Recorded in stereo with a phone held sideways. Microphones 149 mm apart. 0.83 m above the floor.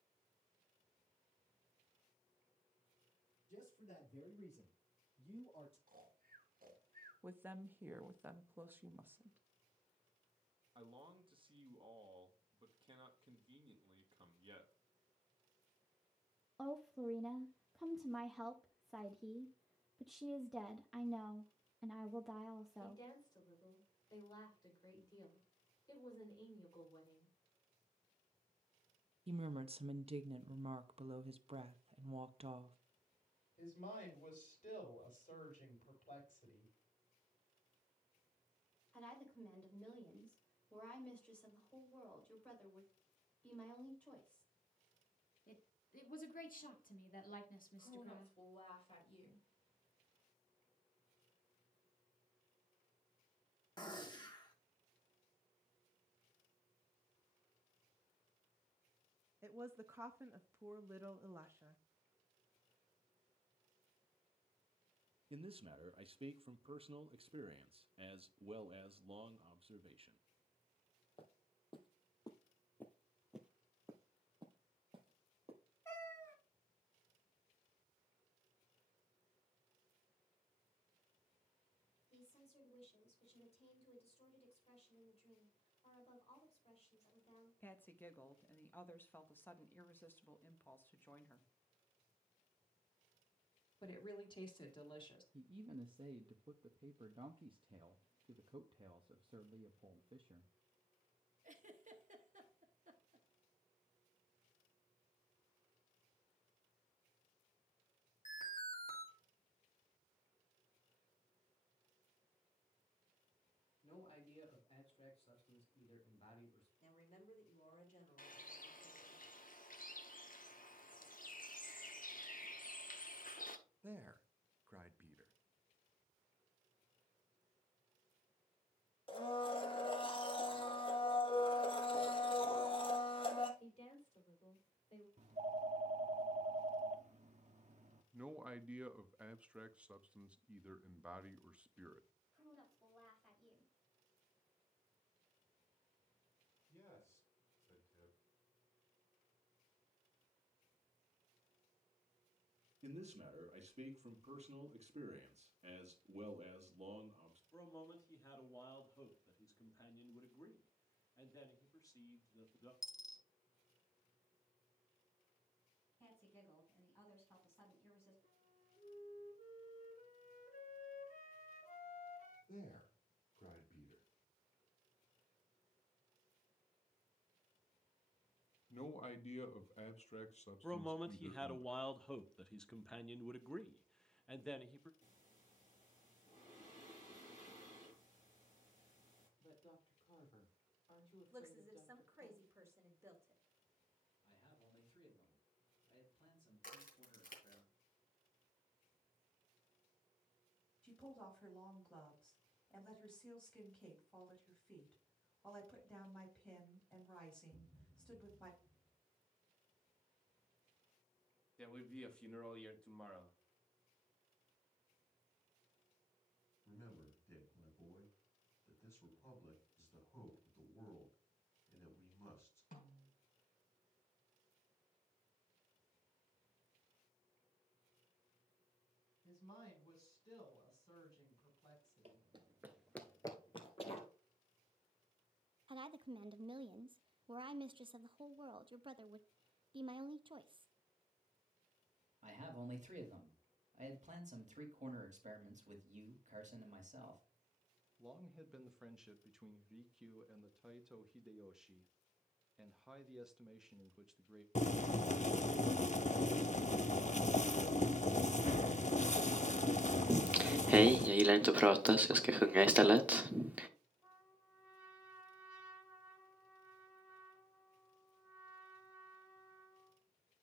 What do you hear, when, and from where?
3.5 s a man speaking: 60° left (ahead or behind), 2.5 m; by 5.8 s 45° left (ahead or behind), 3.5 m
5.9 s snoring: 80° right, 1.0 m
7.2 s a woman speaking: 15° right (ahead or behind), 0.7 m
10.8 s a man speaking: 35° right (ahead or behind), 1.2 m
16.6 s a woman speaking: centre (ahead or behind), 0.6 m
22.8 s a woman speaking: 30° left (ahead or behind), 3.5 m
29.3 s a woman speaking: 40° right (ahead or behind), 0.6 m
33.6 s a woman speaking: 70° left (ahead or behind), 4 m
38.9 s a woman speaking: 10° left (ahead or behind), 4 m
45.5 s a woman speaking: 75° left (ahead or behind), 1.5 m
47.8 s a woman speaking: 45° left (ahead or behind), 4 m
53.8 s a gunshot: 30° left (ahead or behind), 1.3 m
59.4 s a woman speaking: 15° right (ahead or behind), 0.5 m
65.3 s a man speaking: 40° right (ahead or behind), 0.6 m
71.2 s footsteps: 40° left (ahead or behind), 1.3 m; by 75.6 s 45° right (ahead or behind), 1.5 m
75.8 s a cat meowing: 20° left (ahead or behind), 1.7 m
82.1 s a woman speaking: 50° left (ahead or behind), 3.5 m
87.6 s a woman speaking: 15° left (ahead or behind), 0.9 m
93.8 s a woman speaking: 35° left (ahead or behind), 2 m
95.3 s a man speaking: 35° right (ahead or behind), 0.7 m
101.4 s a giggle: 60° right (ahead or behind), 1.1 m
108.2 s an alarm: 50° left (ahead or behind), 2.5 m
113.8 s a man speaking: 45° left (ahead or behind), 2.5 m
116.8 s a woman speaking: 60° left (ahead or behind), 3 m
118.2 s a bird: 70° left (ahead or behind), 0.9 m
123.8 s a man speaking: 15° right (ahead or behind), 0.7 m
129.1 s a blender: 40° left (ahead or behind), 1.2 m
133.6 s a woman speaking: 50° left (ahead or behind), 3 m
135.2 s a phone ringing: 55° right (ahead or behind), 0.7 m
138.1 s a man speaking: 10° right (ahead or behind), 0.6 m
142.3 s a woman speaking: 5° left (ahead or behind), 5.5 m
146.7 s a man speaking: 20° left (ahead or behind), 3.5 m
152.8 s a man speaking: 50° right (ahead or behind), 1.5 m
157.5 s a man speaking: 25° left (ahead or behind), 1.8 m
162.8 s a dropped coin: 5° right (ahead or behind), 1.1 m
166.0 s a woman speaking: 20° left (ahead or behind), 5.5 m
168.2 s a flute: 65° left (ahead or behind), 1.5 m
172.5 s a man speaking: 70° left (ahead or behind), 2.5 m
178.7 s a man speaking: 50° left (ahead or behind), 0.8 m
180.6 s a man speaking: 5° left (ahead or behind), 0.6 m
185.0 s breathing: 55° left (ahead or behind), 4 m
189.4 s a woman speaking: 40° left (ahead or behind), 3 m
191.3 s a woman speaking: 20° right (ahead or behind), 2.5 m
194.2 s a man speaking: 35° left (ahead or behind), 5 m
196.6 s a crack: 80° left, 2.5 m
200.8 s a woman speaking: 5° left (ahead or behind), 5 m
207.5 s a thud: 35° left (ahead or behind), 2.5 m
211.6 s a man speaking: 10° left (ahead or behind), 1.3 m
216.7 s a man speaking: 20° left (ahead or behind), 5 m
222.7 s a snare drum: 85° left, 3 m
229.2 s a woman speaking: 30° left (ahead or behind), 5.5 m
232.1 s running footsteps: 50° right (ahead or behind), 1.1 m; by 234.1 s 45° left (ahead or behind), 1.9 m
235.7 s a woman speaking: 35° right (ahead or behind), 0.5 m
242.2 s a man speaking: 55° right (ahead or behind), 1.8 m
248.0 s a man speaking: 5° right (ahead or behind), 0.8 m
254.6 s boiling: 55° left (ahead or behind), 0.5 m
260.1 s singing: 10° right (ahead or behind), 0.7 m
264.0 s a trumpet: 10° right (ahead or behind), 5 m